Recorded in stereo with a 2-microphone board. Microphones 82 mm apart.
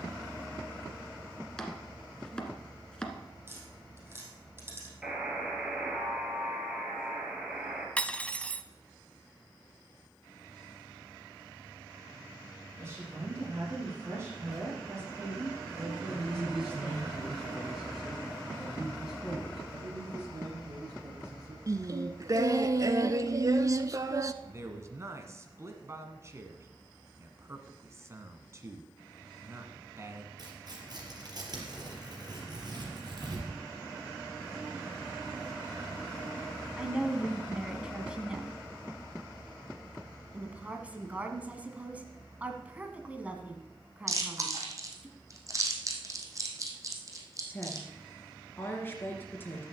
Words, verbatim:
She going to have any fresh hair? Asked Katie. There was nice split-bottom chairs and perfectly sound too. Not bad. I know you married Georgina. And the parks and gardens, I suppose, are perfectly lovely, cried Holly. ten. Irish baked potato.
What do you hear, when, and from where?
1.6 s chopping: 10° left (ahead or behind), 1.4 m
3.5 s tapping: 25° right (ahead or behind), 3.5 m
5.0 s a buzzer: 10° right (ahead or behind), 4 m
8.0 s cutlery clinking: 15° left (ahead or behind), 0.6 m
12.8 s a woman speaking: 25° right (ahead or behind), 8 m
16.1 s a man speaking: 5° right (ahead or behind), 1.8 m
19.7 s a man speaking: 50° right (ahead or behind), 6 m
21.7 s singing: 40° right (ahead or behind), 0.6 m
24.4 s a man speaking: 35° right (ahead or behind), 1.6 m
30.4 s tearing paper: 50° right (ahead or behind), 4 m
36.8 s a woman speaking: 10° right (ahead or behind), 1.3 m
40.3 s a woman speaking: 15° right (ahead or behind), 1.4 m
44.1 s chewing: 35° right (ahead or behind), 2 m
47.5 s a woman speaking: 25° left (ahead or behind), 2.5 m